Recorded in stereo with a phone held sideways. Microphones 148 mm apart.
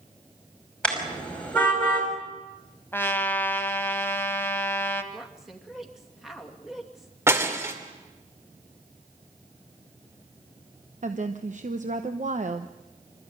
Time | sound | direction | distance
0.8 | a car horn | 5° left (ahead or behind) | 5.5 m
2.9 | a trumpet | 15° left (ahead or behind) | 1.4 m
5.1 | a woman speaking | centre (ahead or behind) | 2.5 m
7.3 | breaking glass | 20° right (ahead or behind) | 2.5 m
11.0 | a woman speaking | 65° right (ahead or behind) | 1.0 m